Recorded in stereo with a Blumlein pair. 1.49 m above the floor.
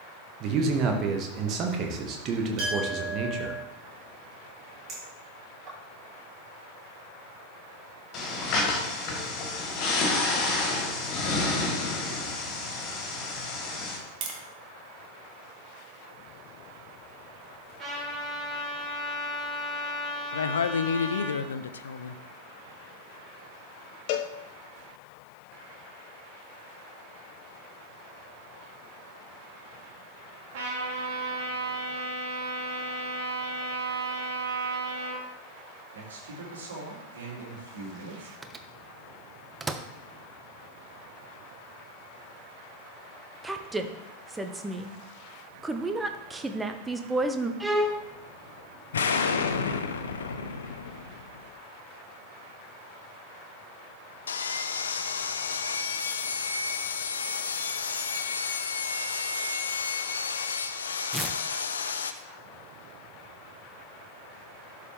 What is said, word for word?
The using up is, in some cases, due to the forces of nature. But I hardly needed either of them to tell me. Next, keep the saw and infuse it. Captain, said Smee, could we not kidnap these boys?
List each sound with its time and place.
0.4 s a man speaking: 35° right, 1.6 m
2.6 s a clink: 35° right, 3 m
4.9 s a clink: 25° right, 3.5 m
8.1 s breathing: 30° left, 3 m
14.2 s tapping: 35° right, 1.3 m
17.8 s a trumpet: 25° right, 3.5 m
20.3 s a woman speaking: 70° left, 0.5 m
24.1 s a cowbell: 45° left, 0.6 m
30.5 s a trumpet: 50° right, 2.5 m
35.9 s a man speaking: 65° right, 2.5 m
38.4 s a microwave: 15° right, 0.6 m
43.4 s a woman speaking: 10° right, 0.9 m
47.6 s a violin: 5° right, 0.7 m
48.9 s an explosion: 65° left, 0.7 m
54.3 s sawing: 70° left, 0.5 m
61.1 s tearing paper: straight ahead, 0.6 m